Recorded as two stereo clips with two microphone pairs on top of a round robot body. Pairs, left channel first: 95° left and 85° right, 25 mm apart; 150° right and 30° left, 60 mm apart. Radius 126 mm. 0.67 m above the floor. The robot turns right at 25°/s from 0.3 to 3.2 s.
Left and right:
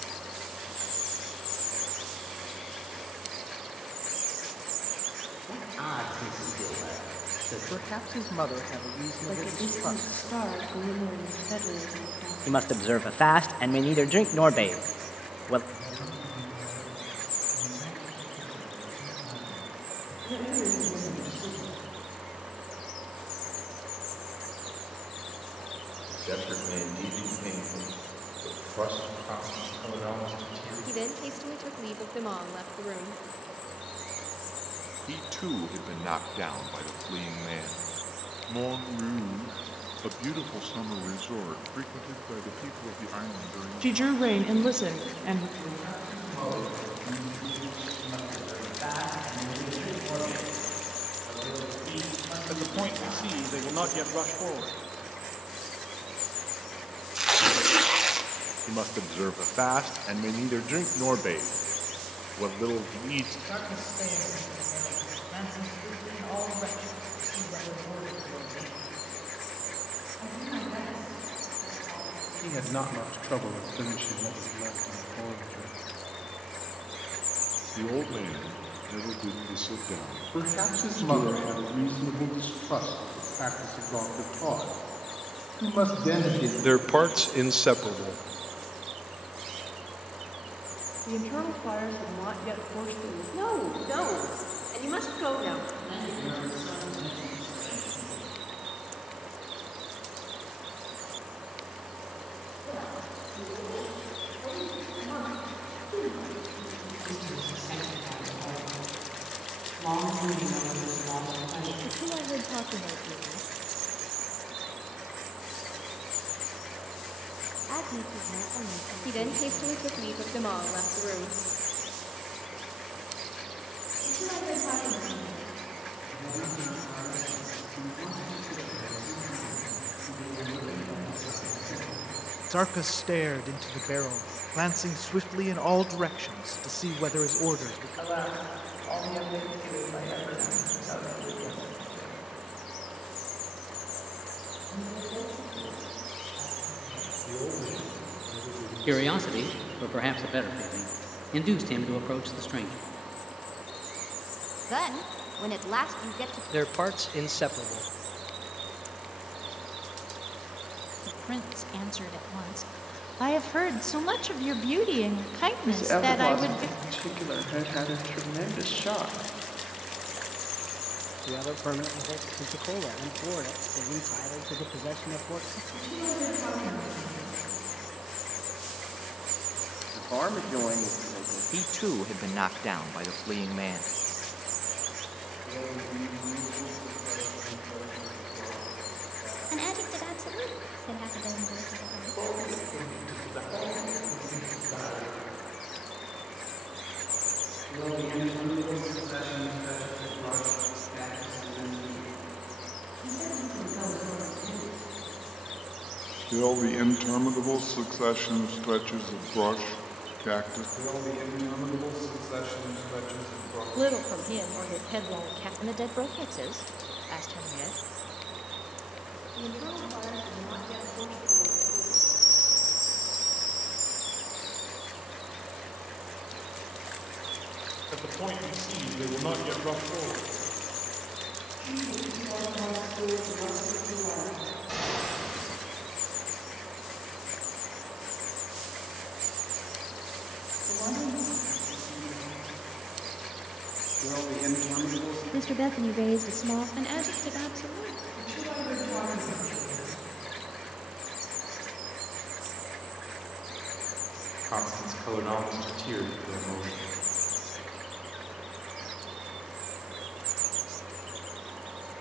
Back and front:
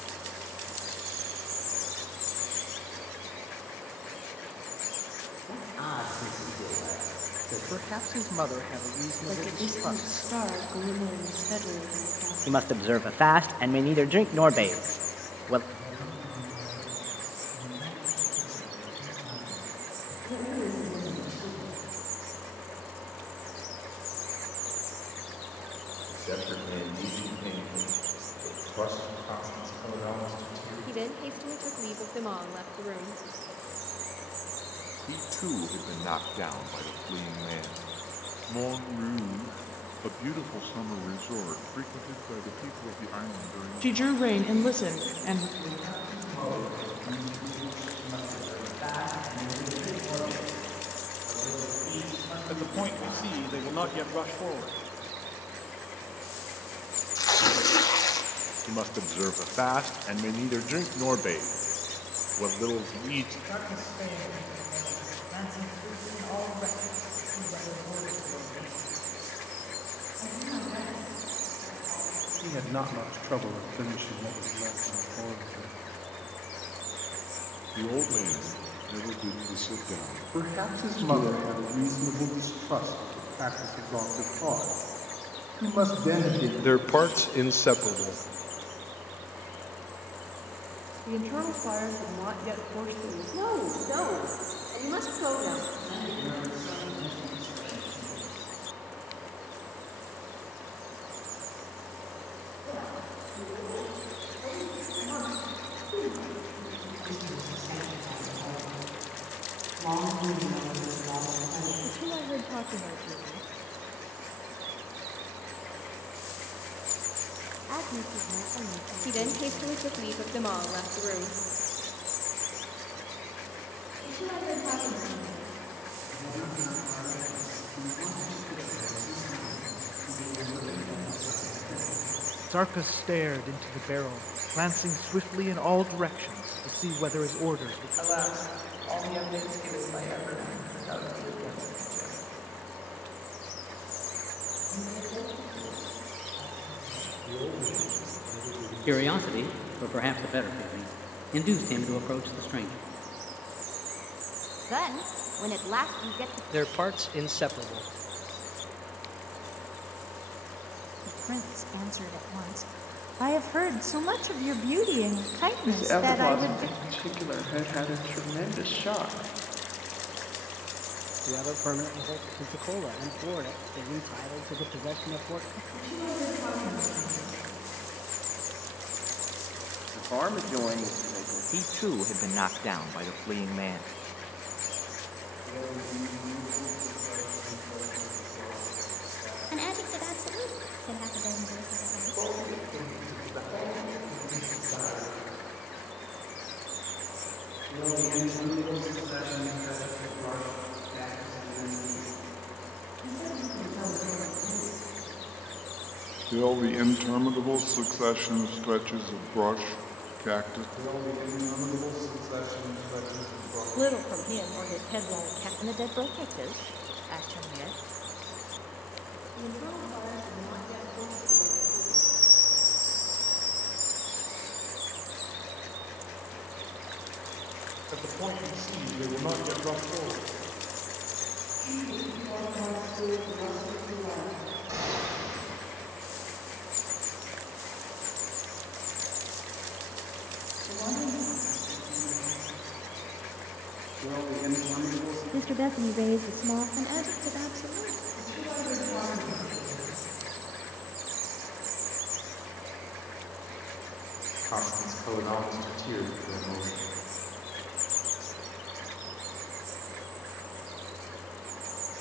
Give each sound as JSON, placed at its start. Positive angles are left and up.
{"t": 5.5, "sound": "a man speaking", "azimuth_deg": -155, "distance_m": 2.0}
{"t": 7.7, "sound": "a man speaking", "azimuth_deg": 90, "distance_m": 0.9}
{"t": 9.3, "sound": "a woman speaking", "azimuth_deg": 105, "distance_m": 1.7}
{"t": 12.5, "sound": "a man speaking", "azimuth_deg": 80, "distance_m": 0.5}
{"t": 15.7, "sound": "a man speaking", "azimuth_deg": 140, "distance_m": 3.5}
{"t": 20.2, "sound": "a woman speaking", "azimuth_deg": -150, "distance_m": 3.0}
{"t": 26.1, "sound": "a man speaking", "azimuth_deg": -110, "distance_m": 2.5}
{"t": 29.2, "sound": "a man speaking", "azimuth_deg": -160, "distance_m": 3.5}
{"t": 30.9, "sound": "a woman speaking", "azimuth_deg": -15, "distance_m": 1.0}
{"t": 35.1, "sound": "a man speaking", "azimuth_deg": -155, "distance_m": 0.9}
{"t": 38.5, "sound": "a man speaking", "azimuth_deg": -125, "distance_m": 0.9}
{"t": 43.8, "sound": "a woman speaking", "azimuth_deg": -90, "distance_m": 1.2}
{"t": 45.6, "sound": "a man speaking", "azimuth_deg": -115, "distance_m": 8.0}
{"t": 48.0, "sound": "a man speaking", "azimuth_deg": -105, "distance_m": 5.5}
{"t": 52.5, "sound": "a man speaking", "azimuth_deg": -100, "distance_m": 1.3}
{"t": 57.1, "sound": "tearing paper", "azimuth_deg": -160, "distance_m": 0.6}
{"t": 58.7, "sound": "a man speaking", "azimuth_deg": -85, "distance_m": 0.8}
{"t": 63.5, "sound": "a man speaking", "azimuth_deg": 175, "distance_m": 3.5}
{"t": 70.2, "sound": "a woman speaking", "azimuth_deg": -40, "distance_m": 5.0}
{"t": 72.4, "sound": "a man speaking", "azimuth_deg": 75, "distance_m": 1.7}
{"t": 77.8, "sound": "a man speaking", "azimuth_deg": -90, "distance_m": 1.2}
{"t": 80.3, "sound": "a man speaking", "azimuth_deg": 70, "distance_m": 1.6}
{"t": 86.6, "sound": "a man speaking", "azimuth_deg": -135, "distance_m": 0.8}
{"t": 91.1, "sound": "a woman speaking", "azimuth_deg": 85, "distance_m": 1.9}
{"t": 93.3, "sound": "a woman speaking", "azimuth_deg": 30, "distance_m": 2.0}
{"t": 95.8, "sound": "a man speaking", "azimuth_deg": -75, "distance_m": 9.0}
{"t": 102.6, "sound": "a woman speaking", "azimuth_deg": 160, "distance_m": 4.0}
{"t": 107.0, "sound": "a woman speaking", "azimuth_deg": -5, "distance_m": 5.5}
{"t": 111.8, "sound": "a woman speaking", "azimuth_deg": -60, "distance_m": 0.9}
{"t": 117.7, "sound": "a woman speaking", "azimuth_deg": 60, "distance_m": 1.0}
{"t": 119.0, "sound": "a woman speaking", "azimuth_deg": 145, "distance_m": 1.3}
{"t": 124.0, "sound": "a woman speaking", "azimuth_deg": 170, "distance_m": 4.0}
{"t": 126.1, "sound": "a man speaking", "azimuth_deg": 150, "distance_m": 8.0}
{"t": 132.5, "sound": "a man speaking", "azimuth_deg": 0, "distance_m": 0.5}
{"t": 138.0, "sound": "a woman speaking", "azimuth_deg": 120, "distance_m": 4.0}
{"t": 144.7, "sound": "a woman speaking", "azimuth_deg": -145, "distance_m": 4.5}
{"t": 147.3, "sound": "a man speaking", "azimuth_deg": -20, "distance_m": 3.5}
{"t": 148.9, "sound": "a man speaking", "azimuth_deg": 165, "distance_m": 1.2}
{"t": 154.7, "sound": "a woman speaking", "azimuth_deg": 30, "distance_m": 0.9}
{"t": 156.5, "sound": "a man speaking", "azimuth_deg": -35, "distance_m": 0.5}
{"t": 161.1, "sound": "a woman speaking", "azimuth_deg": 25, "distance_m": 0.8}
{"t": 165.7, "sound": "a woman speaking", "azimuth_deg": 150, "distance_m": 1.6}
{"t": 171.3, "sound": "a man speaking", "azimuth_deg": 70, "distance_m": 0.7}
{"t": 175.7, "sound": "a woman speaking", "azimuth_deg": 155, "distance_m": 6.0}
{"t": 179.9, "sound": "a man speaking", "azimuth_deg": 140, "distance_m": 1.3}
{"t": 181.5, "sound": "a man speaking", "azimuth_deg": -170, "distance_m": 0.5}
{"t": 185.4, "sound": "a man speaking", "azimuth_deg": 180, "distance_m": 4.0}
{"t": 189.5, "sound": "a woman speaking", "azimuth_deg": 155, "distance_m": 1.2}
{"t": 192.2, "sound": "a man speaking", "azimuth_deg": 60, "distance_m": 2.5}
{"t": 193.5, "sound": "a man speaking", "azimuth_deg": -140, "distance_m": 4.5}
{"t": 197.7, "sound": "a man speaking", "azimuth_deg": -175, "distance_m": 10.0}
{"t": 203.0, "sound": "a woman speaking", "azimuth_deg": -115, "distance_m": 5.5}
{"t": 206.3, "sound": "a man speaking", "azimuth_deg": 85, "distance_m": 1.0}
{"t": 210.8, "sound": "a man speaking", "azimuth_deg": 15, "distance_m": 3.5}
{"t": 213.8, "sound": "a woman speaking", "azimuth_deg": -95, "distance_m": 1.4}
{"t": 215.6, "sound": "a woman speaking", "azimuth_deg": -30, "distance_m": 0.8}
{"t": 219.4, "sound": "a woman speaking", "azimuth_deg": -125, "distance_m": 2.5}
{"t": 221.3, "sound": "a chime", "azimuth_deg": -15, "distance_m": 8.5}
{"t": 227.9, "sound": "a man speaking", "azimuth_deg": -5, "distance_m": 3.0}
{"t": 231.6, "sound": "a woman speaking", "azimuth_deg": -110, "distance_m": 6.0}
{"t": 234.7, "sound": "an explosion", "azimuth_deg": -5, "distance_m": 4.0}
{"t": 240.7, "sound": "a woman speaking", "azimuth_deg": -100, "distance_m": 2.5}
{"t": 244.0, "sound": "a man speaking", "azimuth_deg": 15, "distance_m": 2.5}
{"t": 245.3, "sound": "a woman speaking", "azimuth_deg": 20, "distance_m": 0.7}
{"t": 246.8, "sound": "a woman speaking", "azimuth_deg": 20, "distance_m": 1.3}
{"t": 248.2, "sound": "a woman speaking", "azimuth_deg": -130, "distance_m": 7.0}
{"t": 254.5, "sound": "a man speaking", "azimuth_deg": -145, "distance_m": 3.0}